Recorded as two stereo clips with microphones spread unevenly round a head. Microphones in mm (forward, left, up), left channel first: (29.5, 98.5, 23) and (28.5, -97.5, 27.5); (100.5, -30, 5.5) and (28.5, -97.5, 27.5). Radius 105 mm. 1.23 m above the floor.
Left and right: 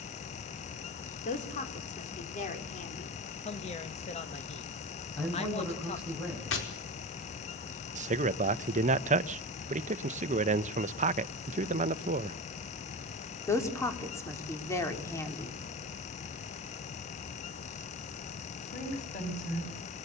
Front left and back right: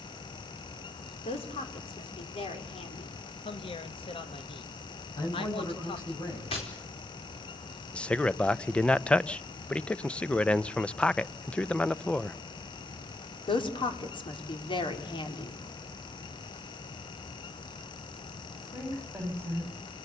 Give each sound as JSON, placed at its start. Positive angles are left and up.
{"t": 1.2, "sound": "a woman speaking", "azimuth_deg": 40, "distance_m": 4.0}
{"t": 3.5, "sound": "a woman speaking", "azimuth_deg": 35, "distance_m": 2.0}
{"t": 5.2, "sound": "a man speaking", "azimuth_deg": 15, "distance_m": 7.5}
{"t": 6.5, "sound": "tapping", "azimuth_deg": 80, "distance_m": 4.5}
{"t": 7.9, "sound": "a man speaking", "azimuth_deg": -40, "distance_m": 0.8}
{"t": 13.5, "sound": "a woman speaking", "azimuth_deg": 15, "distance_m": 3.5}
{"t": 18.7, "sound": "a woman speaking", "azimuth_deg": 145, "distance_m": 7.0}